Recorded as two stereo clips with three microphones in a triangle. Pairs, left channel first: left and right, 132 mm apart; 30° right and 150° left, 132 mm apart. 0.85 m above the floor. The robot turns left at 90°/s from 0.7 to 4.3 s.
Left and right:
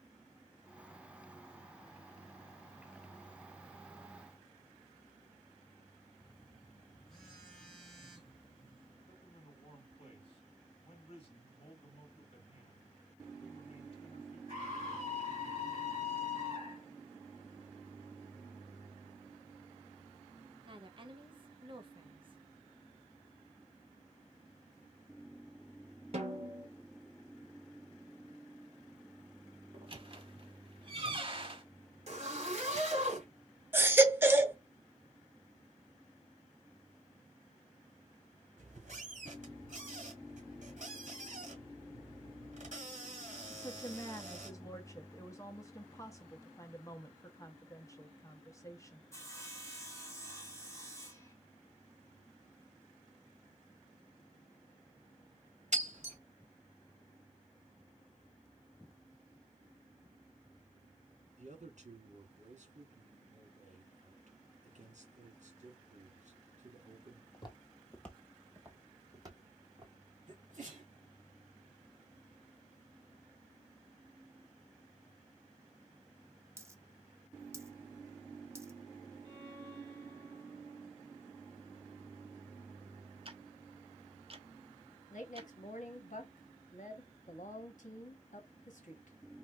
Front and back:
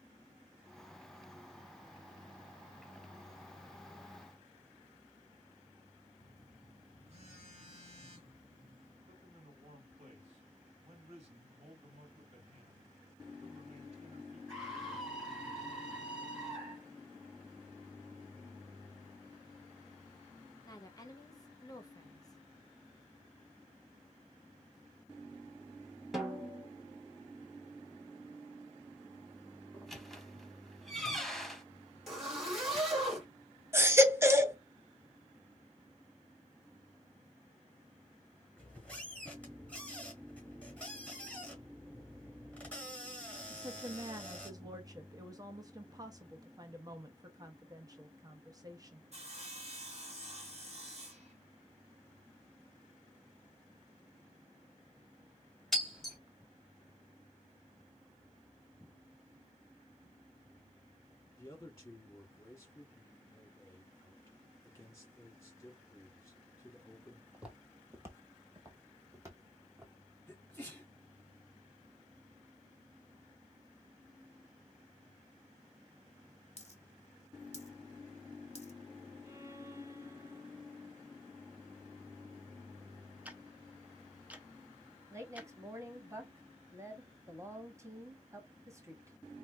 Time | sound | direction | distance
6.2 | a phone buzzing | straight behind | 1.5 m
9.1 | a man speaking | 125° left | 1.6 m
14.5 | a scream | 130° right | 2.5 m
20.6 | a woman speaking | 75° right | 0.8 m
26.1 | a snare drum | 125° right | 1.4 m
29.7 | a squeak | 120° right | 0.9 m
32.1 | a zipper | 120° right | 2.5 m
33.7 | a baby crying | 150° right | 0.5 m
38.6 | a squeak | 110° right | 1.6 m
43.5 | a woman speaking | 130° left | 0.7 m
49.1 | sawing | 155° left | 1.1 m
55.7 | breaking glass | 120° right | 2 m
61.4 | a man speaking | 95° right | 1.4 m
67.3 | footsteps | 70° left | 1.1 m
70.3 | a sneeze | 105° right | 2.0 m
76.6 | a dropped coin | 25° right | 0.7 m
79.2 | a violin | 140° right | 2.5 m
83.2 | ticking | 130° right | 0.6 m
85.1 | a woman speaking | 85° left | 1.0 m